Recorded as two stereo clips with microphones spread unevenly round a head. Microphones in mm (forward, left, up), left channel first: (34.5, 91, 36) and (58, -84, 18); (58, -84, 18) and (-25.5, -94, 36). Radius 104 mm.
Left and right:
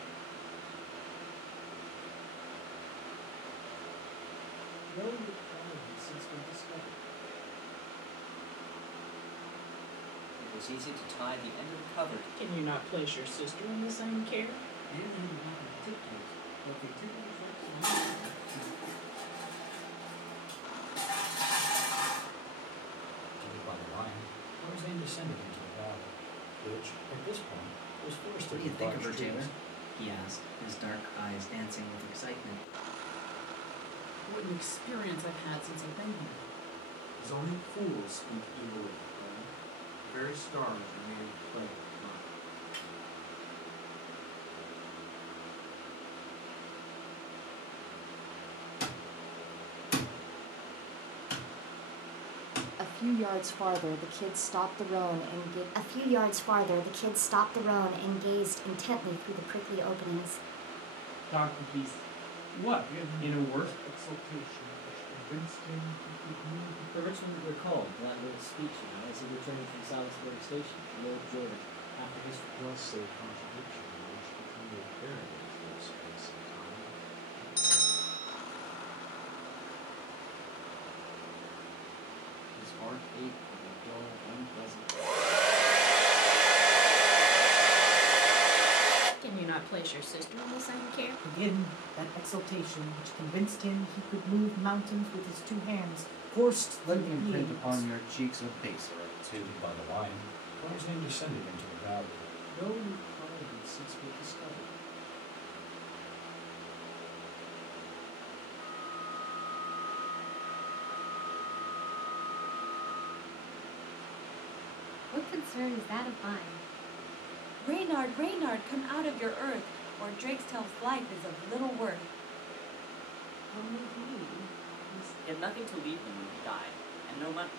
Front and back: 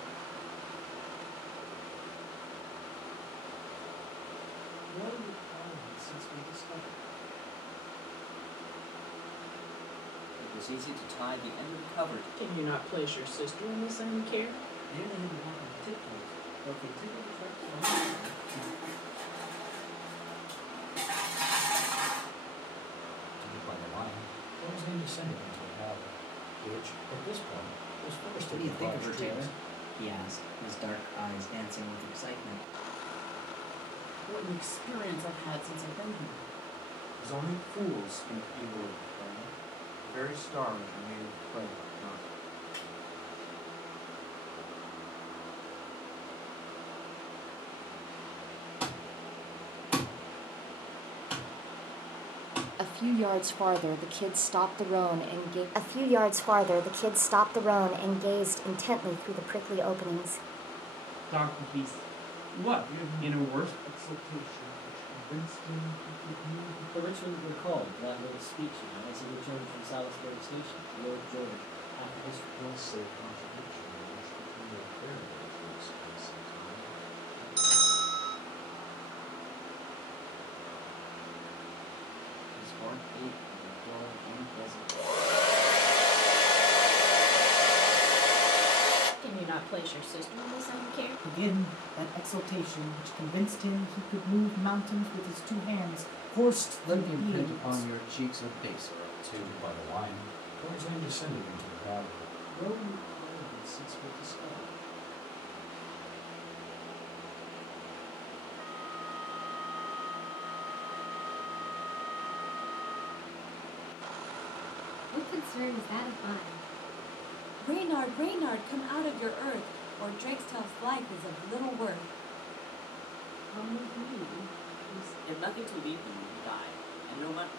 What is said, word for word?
Known the colony since we discovered it. It was easy to tie the end of the cupboard. Can you not place your sister in the same care? They only had walk on tiptoes, but they didn't affect the by the line. Those then descended into a valley, which, at this point, was forced to. What do you think of her, Taylor? He asked, his dark eyes dancing with excitement. What an experience I've had since I've been here. Only fools speak evil of the planet. The very stars are made of clay, not. A few yards farther, the kids stopped the roan and ga- A few yards farther, the kids stopped the roan and gazed intently through the prickly openings. Doctor Beast. What? In a worse exultation, which convinced him he could move. The Richmond recalled Glanville's speech as he returned from Salisbury Station to Lord George after his was so contradiction which became apparent in space and time. His heart ached with a dull, unpleasant. Can you not place your sister in the same care? Again, that exultation which convinced him he could move mountains with his two hands coursed through the imprint upon your cheeks a baser or two by the wine. Queensland descended into the valley. No new colony since we discovered. What concern is that of mine? Reynard, Reynard, come out of your earth, or Drakestail's life is of little worth. Come with me. You have nothing to leave him when he died, and no money.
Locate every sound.
4.9 s a man speaking: 50° left, 1.5 m
10.4 s a man speaking: 35° left, 3.5 m
12.4 s a woman speaking: 50° left, 3 m
14.9 s a man speaking: 135° left, 1.1 m
17.6 s dishes clattering: 145° left, 0.5 m
23.4 s a man speaking: 50° left, 3 m
28.5 s a man speaking: 75° left, 1.6 m
34.3 s a woman speaking: 75° left, 1.2 m
37.2 s a man speaking: 120° left, 1.5 m
42.7 s a snare drum: 60° left, 2.5 m
48.8 s an alarm clock: 115° left, 0.8 m
52.8 s a woman speaking: 150° right, 0.5 m
55.8 s a woman speaking: 115° right, 0.6 m
61.3 s a man speaking: 160° left, 1.1 m
62.7 s a man speaking: 10° left, 1.2 m
66.9 s a man speaking: 60° left, 1.1 m
72.6 s a man speaking: 10° left, 2.5 m
77.6 s a bell: 145° left, 1.3 m
82.6 s a man speaking: 45° left, 3.5 m
84.9 s a hair dryer: 5° left, 0.9 m
89.2 s a woman speaking: 65° left, 0.7 m
91.2 s a man speaking: 30° left, 3.5 m
96.8 s a man speaking: 20° left, 3 m
99.3 s a man speaking: 50° left, 3 m
102.5 s a man speaking: 15° left, 1.9 m
108.6 s a flute: 145° left, 1.1 m
115.1 s a woman speaking: 15° left, 2 m
117.6 s a woman speaking: straight ahead, 1.3 m
123.5 s a woman speaking: 45° left, 3.5 m
125.2 s a man speaking: 15° left, 1.7 m